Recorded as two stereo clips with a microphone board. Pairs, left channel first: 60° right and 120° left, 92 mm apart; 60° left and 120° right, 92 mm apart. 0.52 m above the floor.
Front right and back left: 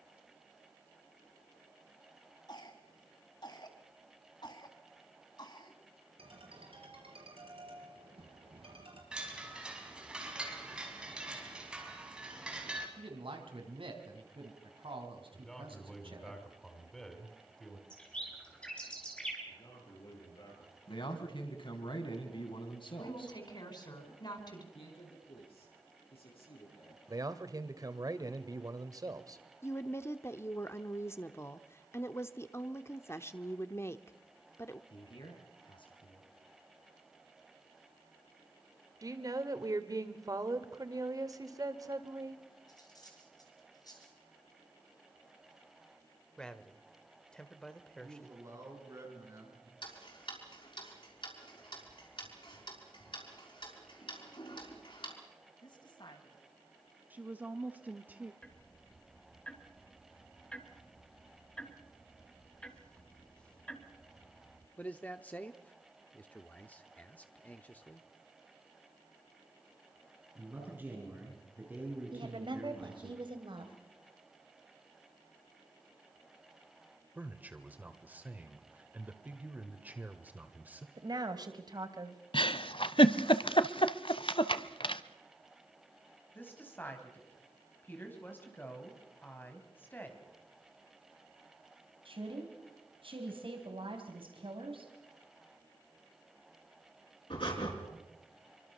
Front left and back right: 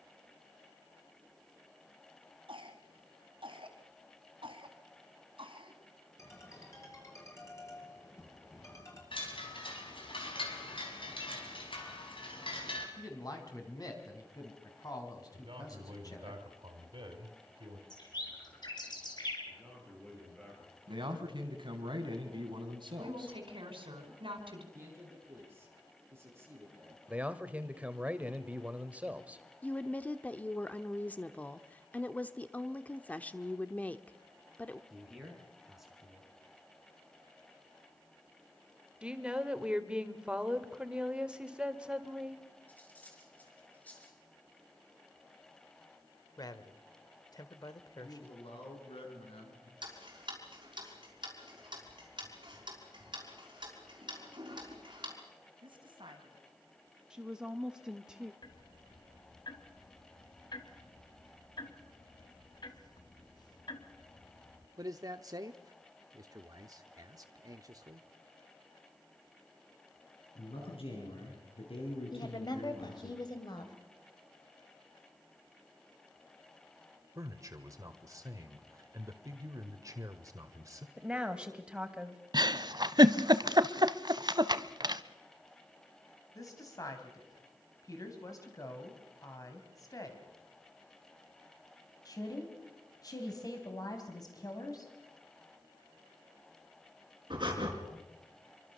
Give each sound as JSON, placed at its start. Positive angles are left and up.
{"t": 2.5, "sound": "a cough", "azimuth_deg": -100, "distance_m": 4.0}
{"t": 6.2, "sound": "a ringtone", "azimuth_deg": 115, "distance_m": 5.5}
{"t": 9.1, "sound": "a chime", "azimuth_deg": 40, "distance_m": 5.0}
{"t": 13.0, "sound": "a man speaking", "azimuth_deg": 105, "distance_m": 4.5}
{"t": 15.3, "sound": "a man speaking", "azimuth_deg": -145, "distance_m": 2.5}
{"t": 17.9, "sound": "a bird", "azimuth_deg": 20, "distance_m": 6.0}
{"t": 19.5, "sound": "a man speaking", "azimuth_deg": -20, "distance_m": 9.0}
{"t": 20.9, "sound": "a man speaking", "azimuth_deg": -90, "distance_m": 3.5}
{"t": 23.0, "sound": "a woman speaking", "azimuth_deg": -95, "distance_m": 5.0}
{"t": 24.7, "sound": "a man speaking", "azimuth_deg": -55, "distance_m": 8.5}
{"t": 27.1, "sound": "a man speaking", "azimuth_deg": 165, "distance_m": 1.7}
{"t": 29.6, "sound": "a woman speaking", "azimuth_deg": -10, "distance_m": 0.9}
{"t": 34.9, "sound": "a man speaking", "azimuth_deg": -35, "distance_m": 5.0}
{"t": 39.0, "sound": "a woman speaking", "azimuth_deg": 160, "distance_m": 1.9}
{"t": 42.7, "sound": "cutlery clinking", "azimuth_deg": -15, "distance_m": 5.0}
{"t": 46.4, "sound": "a man speaking", "azimuth_deg": 20, "distance_m": 1.6}
{"t": 48.0, "sound": "a man speaking", "azimuth_deg": 65, "distance_m": 7.0}
{"t": 49.8, "sound": "ticking", "azimuth_deg": -85, "distance_m": 6.0}
{"t": 55.6, "sound": "a woman speaking", "azimuth_deg": -90, "distance_m": 4.0}
{"t": 57.1, "sound": "a woman speaking", "azimuth_deg": 170, "distance_m": 1.0}
{"t": 58.4, "sound": "ticking", "azimuth_deg": 20, "distance_m": 1.8}
{"t": 64.8, "sound": "a man speaking", "azimuth_deg": -125, "distance_m": 0.8}
{"t": 70.3, "sound": "a man speaking", "azimuth_deg": 50, "distance_m": 6.0}
{"t": 72.1, "sound": "a woman speaking", "azimuth_deg": 95, "distance_m": 3.0}
{"t": 77.2, "sound": "a man speaking", "azimuth_deg": -170, "distance_m": 1.6}
{"t": 81.0, "sound": "a woman speaking", "azimuth_deg": 160, "distance_m": 2.5}
{"t": 82.3, "sound": "a giggle", "azimuth_deg": -80, "distance_m": 0.9}
{"t": 86.3, "sound": "a woman speaking", "azimuth_deg": 10, "distance_m": 4.0}
{"t": 92.0, "sound": "a woman speaking", "azimuth_deg": 105, "distance_m": 3.0}
{"t": 97.3, "sound": "breathing", "azimuth_deg": -85, "distance_m": 5.0}